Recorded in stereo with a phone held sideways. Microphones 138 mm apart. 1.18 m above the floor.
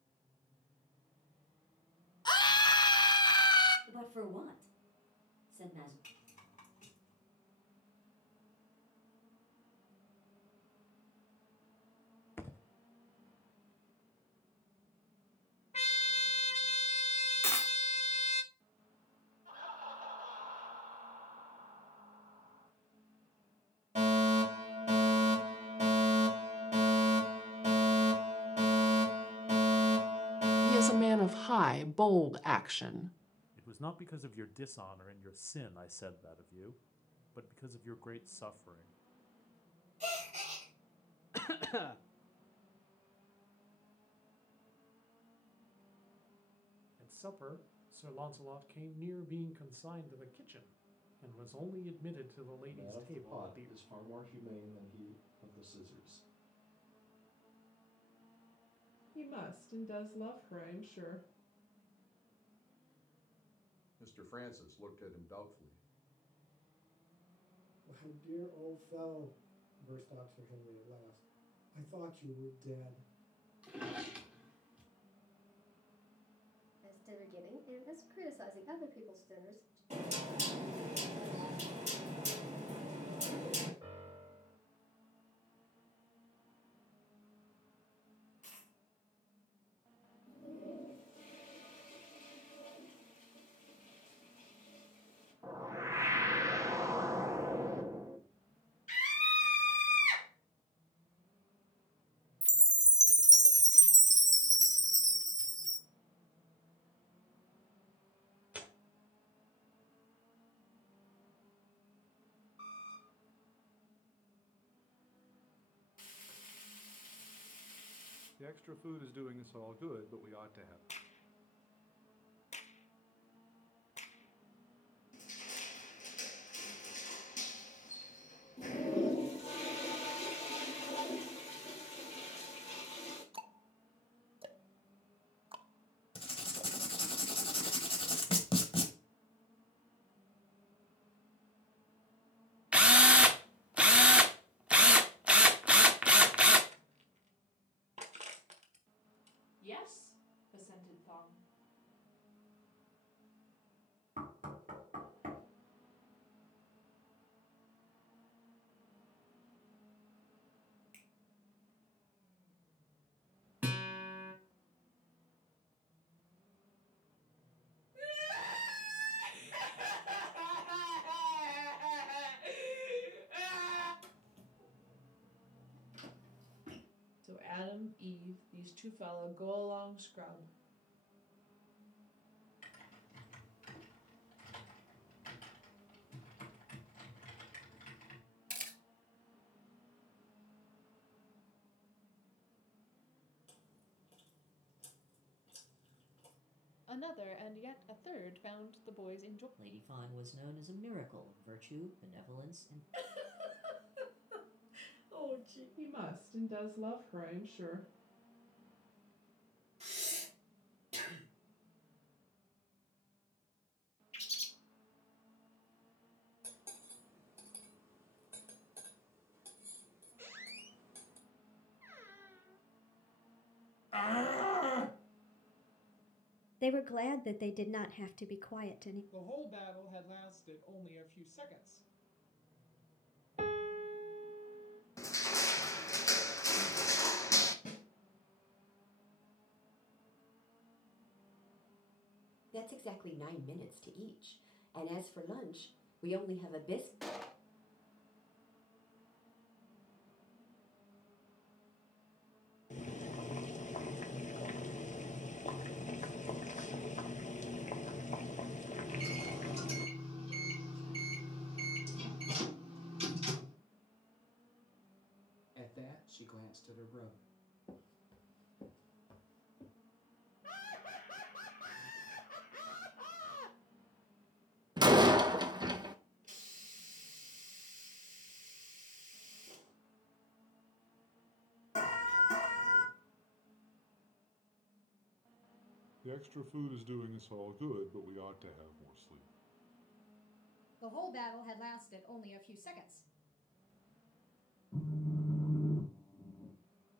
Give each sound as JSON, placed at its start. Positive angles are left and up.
{"t": 2.2, "sound": "a scream", "side_deg": 30, "distance_m": 1.0}
{"t": 3.9, "sound": "a woman speaking", "side_deg": -65, "distance_m": 3.5}
{"t": 6.0, "sound": "a rattle", "side_deg": 65, "distance_m": 3.0}
{"t": 12.4, "sound": "a thud", "side_deg": 15, "distance_m": 0.7}
{"t": 15.7, "sound": "a trumpet", "side_deg": 55, "distance_m": 0.5}
{"t": 17.4, "sound": "a dropped coin", "side_deg": 20, "distance_m": 0.9}
{"t": 19.4, "sound": "laughter", "side_deg": -75, "distance_m": 1.9}
{"t": 23.9, "sound": "a fire alarm", "side_deg": -60, "distance_m": 4.5}
{"t": 30.6, "sound": "a woman speaking", "side_deg": 0, "distance_m": 0.6}
{"t": 33.6, "sound": "a man speaking", "side_deg": 15, "distance_m": 0.6}
{"t": 40.0, "sound": "a gasp", "side_deg": -55, "distance_m": 2.5}
{"t": 41.3, "sound": "a cough", "side_deg": 20, "distance_m": 0.6}
{"t": 47.0, "sound": "a man speaking", "side_deg": -15, "distance_m": 1.2}
{"t": 52.7, "sound": "a man speaking", "side_deg": -45, "distance_m": 2.5}
{"t": 59.1, "sound": "a woman speaking", "side_deg": 65, "distance_m": 1.1}
{"t": 64.0, "sound": "a man speaking", "side_deg": 20, "distance_m": 1.5}
{"t": 67.8, "sound": "a man speaking", "side_deg": -75, "distance_m": 4.5}
{"t": 73.6, "sound": "a drawer", "side_deg": -10, "distance_m": 1.7}
{"t": 76.8, "sound": "a woman speaking", "side_deg": -20, "distance_m": 2.5}
{"t": 79.9, "sound": "knocking", "side_deg": -55, "distance_m": 5.0}
{"t": 83.8, "sound": "a piano", "side_deg": -35, "distance_m": 3.5}
{"t": 88.4, "sound": "a dropped coin", "side_deg": 65, "distance_m": 2.0}
{"t": 90.3, "sound": "a toilet flushing", "side_deg": 80, "distance_m": 3.0}
{"t": 95.4, "sound": "a whoosh", "side_deg": -25, "distance_m": 0.9}
{"t": 98.9, "sound": "a scream", "side_deg": 70, "distance_m": 2.5}
{"t": 102.4, "sound": "a chime", "side_deg": -60, "distance_m": 0.6}
{"t": 108.5, "sound": "tearing paper", "side_deg": -10, "distance_m": 1.3}
{"t": 112.6, "sound": "a squeak", "side_deg": -45, "distance_m": 4.5}
{"t": 116.0, "sound": "frying", "side_deg": 85, "distance_m": 2.5}
{"t": 118.4, "sound": "a man speaking", "side_deg": -10, "distance_m": 0.7}
{"t": 120.9, "sound": "a crack", "side_deg": 55, "distance_m": 0.6}
{"t": 125.1, "sound": "crushing", "side_deg": 65, "distance_m": 1.0}
{"t": 128.6, "sound": "a toilet flushing", "side_deg": 50, "distance_m": 1.9}
{"t": 133.3, "sound": "ticking", "side_deg": -40, "distance_m": 0.5}
{"t": 136.2, "sound": "writing", "side_deg": 40, "distance_m": 1.3}
{"t": 142.7, "sound": "a drill", "side_deg": -10, "distance_m": 1.0}
{"t": 146.7, "sound": "crushing", "side_deg": -55, "distance_m": 1.3}
{"t": 149.6, "sound": "a woman speaking", "side_deg": 70, "distance_m": 2.5}
{"t": 154.2, "sound": "knocking", "side_deg": -75, "distance_m": 3.0}
{"t": 160.9, "sound": "a finger snap", "side_deg": -85, "distance_m": 3.0}
{"t": 163.6, "sound": "a guitar", "side_deg": -15, "distance_m": 3.0}
{"t": 167.9, "sound": "crying", "side_deg": -80, "distance_m": 3.0}
{"t": 174.0, "sound": "footsteps", "side_deg": -50, "distance_m": 2.0}
{"t": 177.2, "sound": "a woman speaking", "side_deg": -70, "distance_m": 1.6}
{"t": 182.6, "sound": "typing on a keyboard", "side_deg": 85, "distance_m": 3.5}
{"t": 188.5, "sound": "a camera shutter", "side_deg": -75, "distance_m": 1.3}
{"t": 193.5, "sound": "chewing", "side_deg": 45, "distance_m": 3.0}
{"t": 196.9, "sound": "a woman speaking", "side_deg": 50, "distance_m": 0.7}
{"t": 199.6, "sound": "a man speaking", "side_deg": -60, "distance_m": 0.8}
{"t": 202.9, "sound": "a giggle", "side_deg": -60, "distance_m": 1.7}
{"t": 205.8, "sound": "a woman speaking", "side_deg": -65, "distance_m": 1.3}
{"t": 209.8, "sound": "breathing", "side_deg": -55, "distance_m": 2.5}
{"t": 214.1, "sound": "a bird", "side_deg": 50, "distance_m": 1.6}
{"t": 216.4, "sound": "cutlery clinking", "side_deg": -20, "distance_m": 1.6}
{"t": 220.2, "sound": "a squeak", "side_deg": -15, "distance_m": 0.8}
{"t": 223.9, "sound": "a shout", "side_deg": 45, "distance_m": 1.4}
{"t": 226.6, "sound": "a woman speaking", "side_deg": 70, "distance_m": 0.7}
{"t": 229.1, "sound": "a woman speaking", "side_deg": 55, "distance_m": 1.1}
{"t": 233.4, "sound": "a piano", "side_deg": -55, "distance_m": 0.7}
{"t": 235.0, "sound": "crushing", "side_deg": 20, "distance_m": 0.8}
{"t": 237.7, "sound": "a snare drum", "side_deg": 70, "distance_m": 4.0}
{"t": 242.5, "sound": "a woman speaking", "side_deg": 35, "distance_m": 1.6}
{"t": 247.0, "sound": "a gunshot", "side_deg": 0, "distance_m": 1.0}
{"t": 252.7, "sound": "boiling", "side_deg": 60, "distance_m": 0.7}
{"t": 258.9, "sound": "a microwave", "side_deg": -45, "distance_m": 3.0}
{"t": 265.6, "sound": "a man speaking", "side_deg": 35, "distance_m": 2.5}
{"t": 267.7, "sound": "footsteps", "side_deg": 35, "distance_m": 1.4}
{"t": 270.4, "sound": "laughter", "side_deg": 80, "distance_m": 0.6}
{"t": 274.8, "sound": "a door slam", "side_deg": -30, "distance_m": 0.6}
{"t": 276.2, "sound": "a hiss", "side_deg": -65, "distance_m": 1.6}
{"t": 281.8, "sound": "an alarm", "side_deg": 60, "distance_m": 1.9}
{"t": 286.0, "sound": "a man speaking", "side_deg": -50, "distance_m": 0.7}
{"t": 290.8, "sound": "a woman speaking", "side_deg": 80, "distance_m": 1.6}
{"t": 294.7, "sound": "a phone buzzing", "side_deg": 20, "distance_m": 1.3}